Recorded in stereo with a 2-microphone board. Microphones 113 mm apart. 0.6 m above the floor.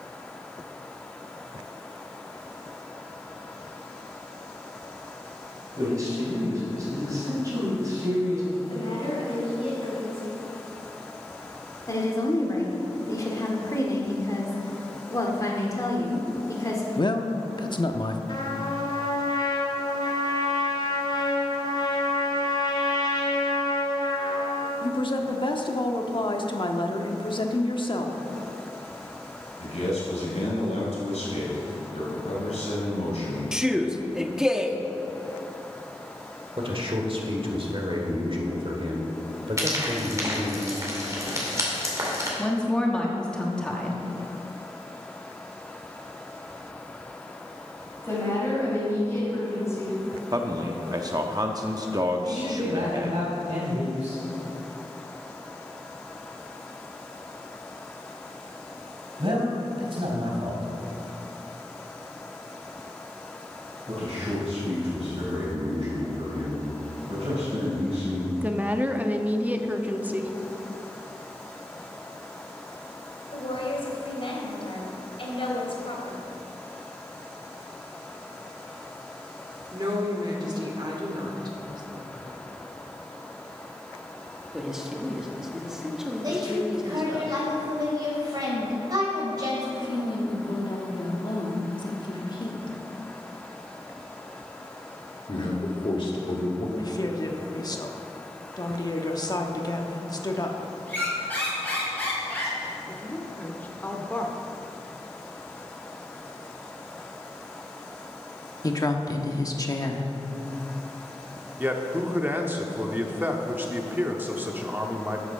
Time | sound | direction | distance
5.8 | a man speaking | 30° right (ahead or behind) | 3.5 m
8.7 | a woman speaking | 50° left (ahead or behind) | 4 m
11.9 | a woman speaking | 30° left (ahead or behind) | 1.7 m
17.0 | a man speaking | 45° left (ahead or behind) | 0.7 m
18.3 | a trumpet | 40° left (ahead or behind) | 2.5 m
24.8 | a woman speaking | 45° left (ahead or behind) | 0.9 m
29.6 | a man speaking | 75° left (ahead or behind) | 3.5 m
33.5 | a man speaking | 5° right (ahead or behind) | 0.6 m
36.6 | a man speaking | 50° right (ahead or behind) | 1.6 m
39.6 | frying | 25° right (ahead or behind) | 2.5 m
42.4 | a woman speaking | 10° left (ahead or behind) | 1.2 m
48.0 | a woman speaking | 25° left (ahead or behind) | 4 m
50.3 | a man speaking | 35° right (ahead or behind) | 0.7 m
52.2 | a man speaking | 60° right (ahead or behind) | 2.5 m
59.2 | a man speaking | 50° right (ahead or behind) | 4 m
63.9 | a man speaking | 45° right (ahead or behind) | 3.5 m
68.4 | a woman speaking | 15° right (ahead or behind) | 0.6 m
73.3 | a woman speaking | 55° left (ahead or behind) | 3 m
79.7 | a woman speaking | 40° right (ahead or behind) | 1.7 m
84.5 | a man speaking | 5° right (ahead or behind) | 1.0 m
86.2 | a woman speaking | 35° right (ahead or behind) | 3.5 m
89.8 | a woman speaking | 45° left (ahead or behind) | 1.3 m
95.3 | a man speaking | 50° left (ahead or behind) | 1.5 m
96.8 | a woman speaking | 35° left (ahead or behind) | 0.9 m
100.9 | a squeak | 15° left (ahead or behind) | 3.5 m
102.9 | a woman speaking | 15° left (ahead or behind) | 1.3 m
108.6 | a woman speaking | 35° left (ahead or behind) | 0.9 m
111.6 | a man speaking | 15° right (ahead or behind) | 1.0 m